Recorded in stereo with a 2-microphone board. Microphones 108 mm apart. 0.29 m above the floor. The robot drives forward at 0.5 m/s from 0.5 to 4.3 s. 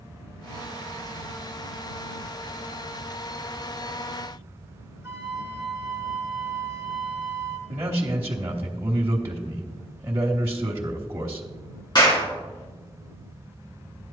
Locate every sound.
5.0 s a flute: 25° right (ahead or behind), 1.3 m
7.7 s a man speaking: 25° right (ahead or behind), 1.1 m
11.9 s a clap: 40° left (ahead or behind), 3 m